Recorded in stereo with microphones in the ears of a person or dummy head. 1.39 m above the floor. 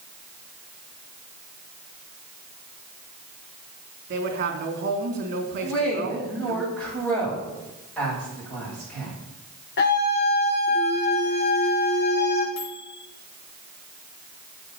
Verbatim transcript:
They would have no homes and no place Raven to go. Raven or crow? Asked the glass cat.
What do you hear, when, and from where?
4.1 s a woman speaking: 50° right (ahead or behind), 3.5 m
5.6 s a woman speaking: 5° left (ahead or behind), 9 m
9.8 s a scream: 50° left (ahead or behind), 1.4 m
12.6 s a microwave: 55° left (ahead or behind), 2 m